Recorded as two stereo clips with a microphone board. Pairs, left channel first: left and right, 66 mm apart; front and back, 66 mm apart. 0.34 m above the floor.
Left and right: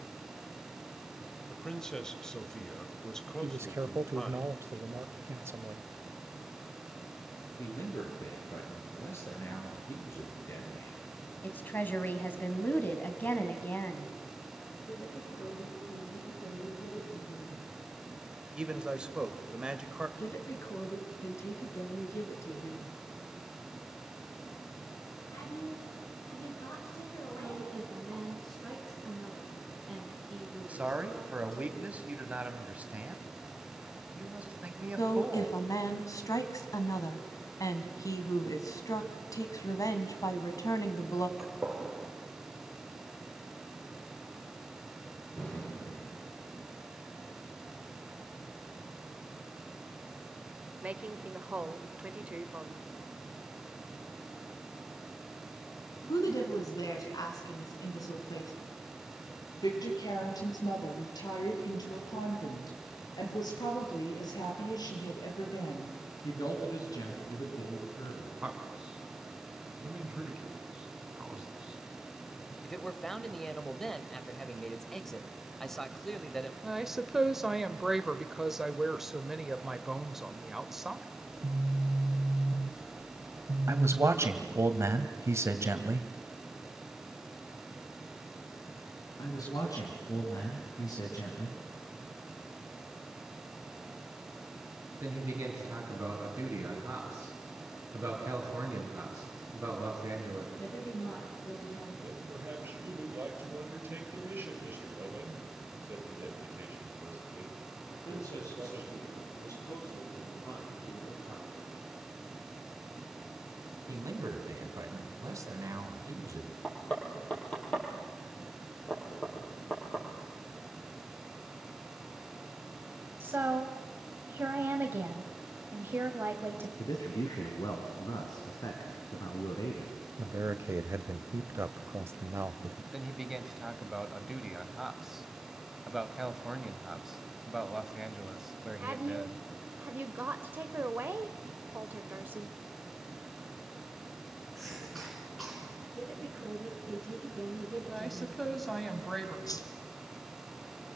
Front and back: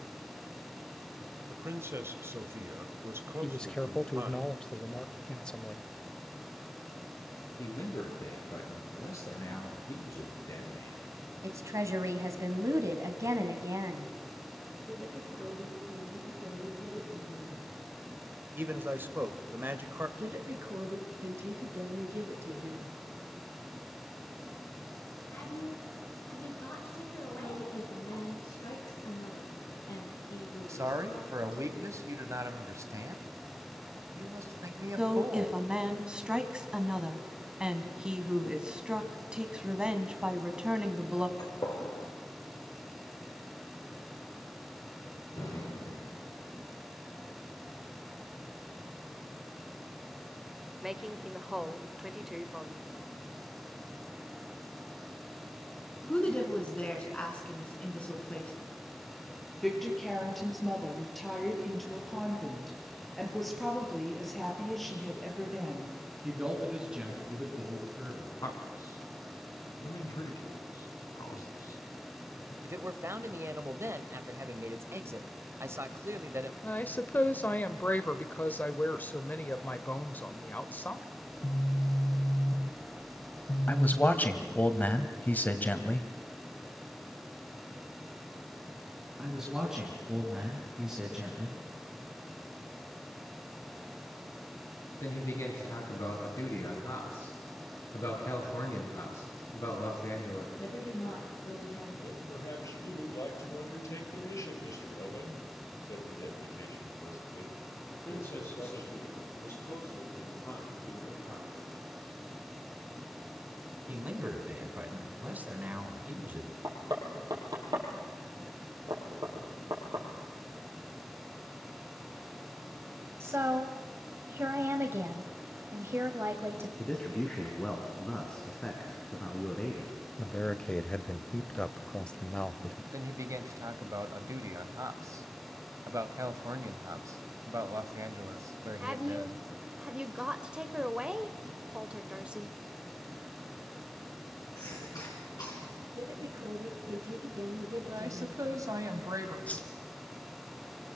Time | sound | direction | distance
1.5 | a man speaking | 165° left | 1.7 m
3.4 | a man speaking | 75° right | 1.1 m
7.6 | a man speaking | 40° left | 5 m
11.4 | a woman speaking | 150° left | 1.9 m
14.8 | a woman speaking | 100° left | 9.5 m
18.6 | a man speaking | 155° right | 1.8 m
20.2 | a woman speaking | 135° left | 4 m
25.3 | a woman speaking | 50° left | 5.5 m
27.4 | a woman speaking | straight ahead | 5 m
30.7 | a man speaking | 155° right | 2.5 m
35.0 | a woman speaking | 105° left | 2.5 m
41.4 | a gunshot | 5° right | 4 m
45.4 | an explosion | 25° left | 6.5 m
50.8 | a woman speaking | 110° right | 1.3 m
56.1 | a woman speaking | 70° left | 4 m
59.6 | a woman speaking | 90° left | 6 m
66.2 | a man speaking | 105° left | 4 m
68.4 | a man speaking | 15° right | 3.5 m
72.6 | a man speaking | 170° left | 1.4 m
76.6 | a woman speaking | 15° right | 1.2 m
81.2 | a phone buzzing | 30° right | 3.5 m
83.7 | a man speaking | 60° right | 2 m
89.2 | a man speaking | 100° left | 3.5 m
95.0 | a man speaking | 20° right | 4.5 m
100.6 | a woman speaking | 45° left | 8 m
102.0 | a man speaking | 30° right | 5.5 m
107.9 | a man speaking | 50° left | 8.5 m
113.9 | a man speaking | 120° right | 3.5 m
116.6 | knocking | 160° left | 6 m
123.2 | a woman speaking | 140° right | 1.5 m
126.8 | a man speaking | 75° left | 3 m
130.2 | a man speaking | 70° right | 1.1 m
132.9 | a man speaking | 175° right | 1.6 m
138.8 | a woman speaking | 120° right | 1.1 m
144.6 | a cough | straight ahead | 4 m
145.9 | a woman speaking | 165° left | 5 m
147.9 | a woman speaking | straight behind | 2.5 m
149.5 | a whoosh | 70° left | 1.5 m